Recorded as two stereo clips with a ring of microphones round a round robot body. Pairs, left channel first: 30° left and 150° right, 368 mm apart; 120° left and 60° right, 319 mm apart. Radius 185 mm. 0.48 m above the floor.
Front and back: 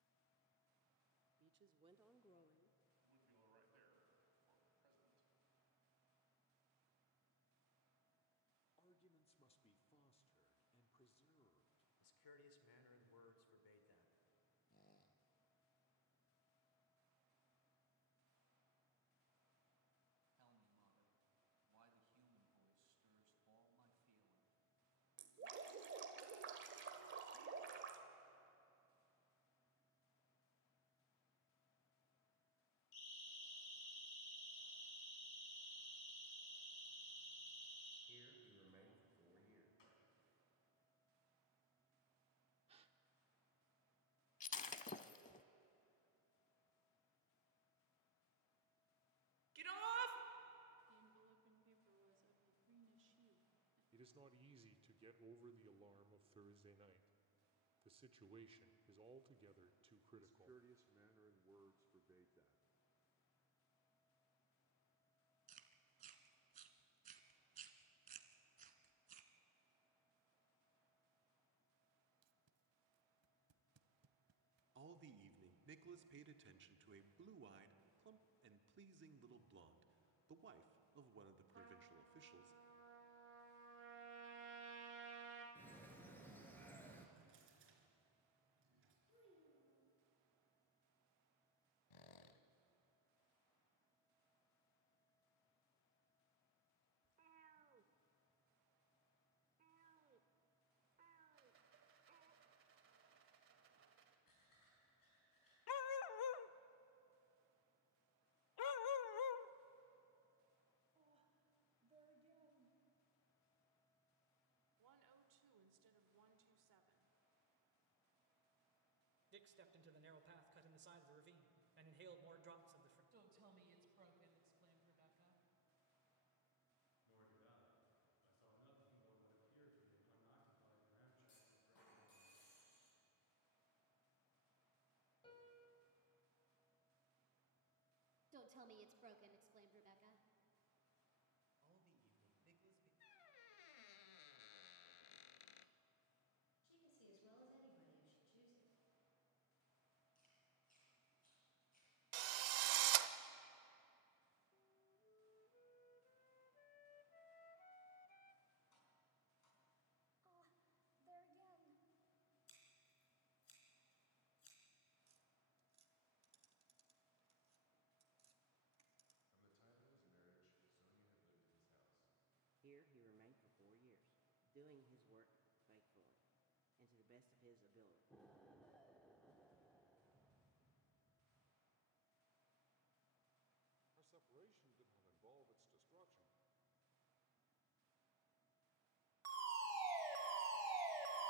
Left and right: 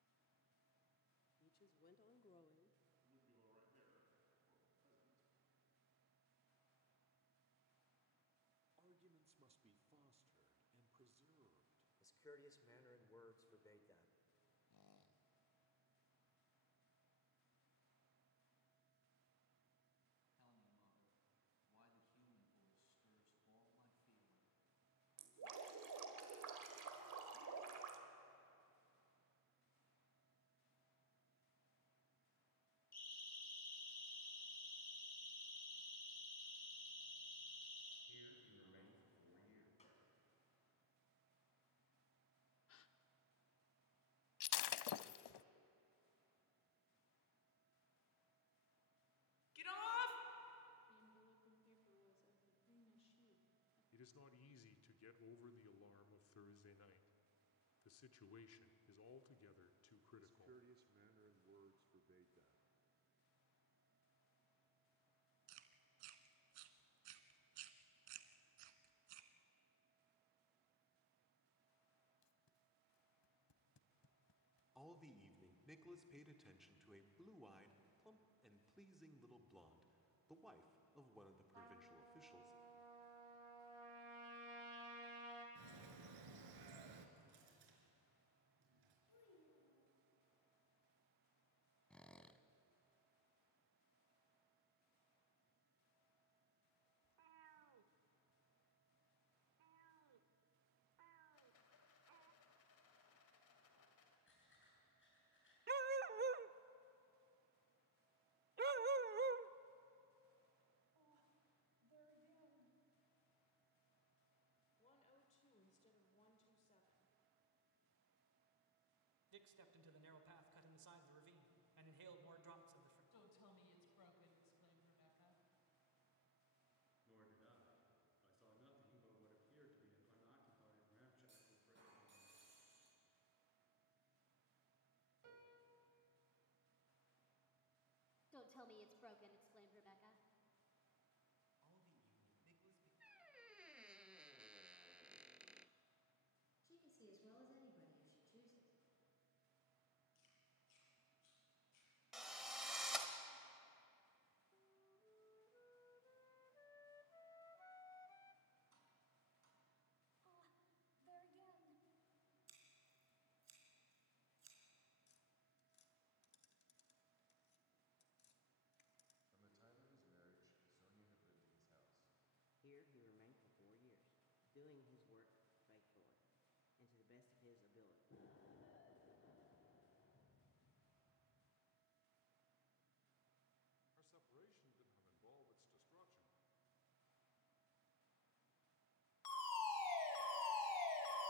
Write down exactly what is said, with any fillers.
Beaches went on growing. Right there, arguments must be fostered and preserved. His courteous manner and words forbade that. Tell me, Mother, why the human voice stirs all my feeling. Here he remained for four years. Get off! The enveloping paper was of a greenish hue. It is not easy to get over the alarm of Thursday night. The situation is altogether too critical. His courteous manner and words forbade that. All the evening, Nicholas paid attention to a blue-eyed, plump, and pleasing little blonde, the wife of one of the provincial officials. Instead of one two seven. Dick stepped into the narrow path cut in the side of the ravine and inhaled more drops of the fr- Don't tell me it's broken, exclaimed Rebecca. Nor did I. I saw nothing but what appeared to be an unoccupied ramshackle brick. Don't tell me it's broken, exclaimed Rebecca. All the evening, Nicholas be- She can see as well as anybody if she chooses. Oh, there again. From the time of his marriage, Sonia had lived in his house. Here he remained for four years, doing his work faithfully and to the best of his ability. Our separation did not involve its destruction.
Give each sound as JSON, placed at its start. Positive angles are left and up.
{"t": 1.4, "sound": "a woman speaking", "azimuth_deg": 170, "distance_m": 1.0}
{"t": 3.0, "sound": "a man speaking", "azimuth_deg": -130, "distance_m": 3.5}
{"t": 8.8, "sound": "a man speaking", "azimuth_deg": -20, "distance_m": 1.0}
{"t": 12.0, "sound": "a man speaking", "azimuth_deg": 45, "distance_m": 1.8}
{"t": 14.7, "sound": "a squeak", "azimuth_deg": 95, "distance_m": 1.5}
{"t": 20.4, "sound": "a man speaking", "azimuth_deg": 170, "distance_m": 2.5}
{"t": 25.2, "sound": "dripping", "azimuth_deg": -90, "distance_m": 1.7}
{"t": 32.9, "sound": "a siren", "azimuth_deg": 55, "distance_m": 8.0}
{"t": 38.1, "sound": "a man speaking", "azimuth_deg": 125, "distance_m": 6.0}
{"t": 39.8, "sound": "a gunshot", "azimuth_deg": 50, "distance_m": 4.0}
{"t": 42.7, "sound": "a gasp", "azimuth_deg": 140, "distance_m": 0.6}
{"t": 44.4, "sound": "breaking glass", "azimuth_deg": 100, "distance_m": 0.5}
{"t": 49.5, "sound": "a shout", "azimuth_deg": 155, "distance_m": 2.0}
{"t": 50.9, "sound": "a woman speaking", "azimuth_deg": 180, "distance_m": 1.5}
{"t": 53.9, "sound": "a man speaking", "azimuth_deg": 140, "distance_m": 0.9}
{"t": 60.2, "sound": "a man speaking", "azimuth_deg": -75, "distance_m": 0.8}
{"t": 65.5, "sound": "chewing", "azimuth_deg": -80, "distance_m": 1.0}
{"t": 72.2, "sound": "tape being pulled", "azimuth_deg": 160, "distance_m": 0.8}
{"t": 74.8, "sound": "a man speaking", "azimuth_deg": -150, "distance_m": 1.1}
{"t": 81.5, "sound": "a trumpet", "azimuth_deg": -90, "distance_m": 3.5}
{"t": 85.5, "sound": "a bird", "azimuth_deg": -55, "distance_m": 2.5}
{"t": 87.2, "sound": "a drawer", "azimuth_deg": -90, "distance_m": 4.5}
{"t": 89.1, "sound": "a child speaking", "azimuth_deg": 105, "distance_m": 4.5}
{"t": 91.9, "sound": "a squeak", "azimuth_deg": 35, "distance_m": 1.1}
{"t": 97.0, "sound": "a cat meowing", "azimuth_deg": -80, "distance_m": 0.9}
{"t": 101.3, "sound": "a rattle", "azimuth_deg": 155, "distance_m": 2.0}
{"t": 104.3, "sound": "breathing", "azimuth_deg": 65, "distance_m": 7.0}
{"t": 105.7, "sound": "a dog barking", "azimuth_deg": 0, "distance_m": 0.5}
{"t": 111.0, "sound": "a woman speaking", "azimuth_deg": -75, "distance_m": 2.0}
{"t": 114.8, "sound": "a woman speaking", "azimuth_deg": -170, "distance_m": 1.6}
{"t": 119.3, "sound": "a man speaking", "azimuth_deg": -90, "distance_m": 1.5}
{"t": 123.1, "sound": "a woman speaking", "azimuth_deg": 145, "distance_m": 3.0}
{"t": 127.0, "sound": "a man speaking", "azimuth_deg": 30, "distance_m": 7.0}
{"t": 131.3, "sound": "a clunk", "azimuth_deg": -5, "distance_m": 6.5}
{"t": 135.2, "sound": "a piano", "azimuth_deg": -45, "distance_m": 3.0}
{"t": 138.3, "sound": "a woman speaking", "azimuth_deg": -160, "distance_m": 1.2}
{"t": 141.6, "sound": "a man speaking", "azimuth_deg": -85, "distance_m": 2.5}
{"t": 143.0, "sound": "a squeak", "azimuth_deg": 25, "distance_m": 0.8}
{"t": 146.6, "sound": "a woman speaking", "azimuth_deg": 40, "distance_m": 6.0}
{"t": 150.2, "sound": "chewing", "azimuth_deg": 100, "distance_m": 7.5}
{"t": 152.1, "sound": "a drill", "azimuth_deg": -150, "distance_m": 1.0}
{"t": 154.5, "sound": "a flute", "azimuth_deg": 60, "distance_m": 0.6}
{"t": 158.7, "sound": "tapping", "azimuth_deg": -15, "distance_m": 5.5}
{"t": 160.2, "sound": "a woman speaking", "azimuth_deg": -70, "distance_m": 1.8}
{"t": 162.5, "sound": "scissors", "azimuth_deg": -25, "distance_m": 4.0}
{"t": 165.1, "sound": "tapping", "azimuth_deg": 145, "distance_m": 1.2}
{"t": 169.3, "sound": "a man speaking", "azimuth_deg": 20, "distance_m": 3.0}
{"t": 172.6, "sound": "a man speaking", "azimuth_deg": 155, "distance_m": 0.8}
{"t": 178.1, "sound": "an explosion", "azimuth_deg": 115, "distance_m": 1.2}
{"t": 184.0, "sound": "a man speaking", "azimuth_deg": 145, "distance_m": 1.0}
{"t": 189.2, "sound": "a fire alarm", "azimuth_deg": 130, "distance_m": 4.5}